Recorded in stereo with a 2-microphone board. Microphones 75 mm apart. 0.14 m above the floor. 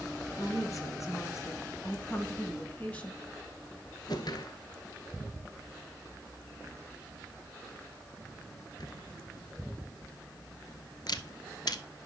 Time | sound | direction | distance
0.4 | a woman speaking | 50° left (ahead or behind) | 2 m
4.1 | a whoosh | 65° left (ahead or behind) | 0.8 m
8.8 | a camera shutter | 65° left (ahead or behind) | 0.6 m